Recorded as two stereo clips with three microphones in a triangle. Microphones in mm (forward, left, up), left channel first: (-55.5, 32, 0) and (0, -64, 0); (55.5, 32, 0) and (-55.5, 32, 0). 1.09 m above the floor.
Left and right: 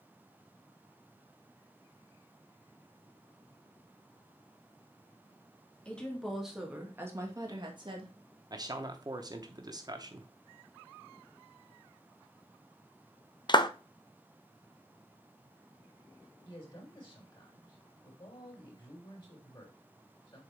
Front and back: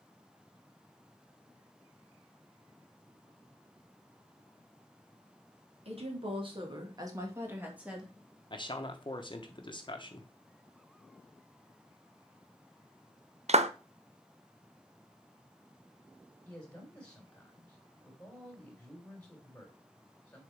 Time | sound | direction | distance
5.8 | a woman speaking | 160° right | 2.5 m
8.5 | a man speaking | 20° right | 0.8 m
13.5 | a clap | 170° left | 0.5 m
16.4 | a man speaking | 80° left | 3.5 m